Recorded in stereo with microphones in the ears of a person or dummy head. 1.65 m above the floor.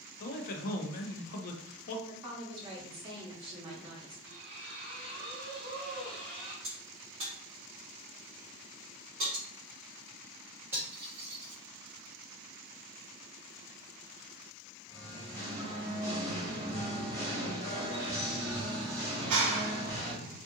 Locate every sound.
0.2 s a man speaking: 50° left (ahead or behind), 0.6 m
2.1 s a woman speaking: 20° right (ahead or behind), 0.7 m
4.2 s a splash: 30° right (ahead or behind), 1.5 m
6.6 s a crack: 20° right (ahead or behind), 0.8 m
10.7 s cutlery clinking: 5° right (ahead or behind), 0.7 m
14.9 s singing: 5° right (ahead or behind), 1.4 m
19.1 s a clap: 75° right (ahead or behind), 0.7 m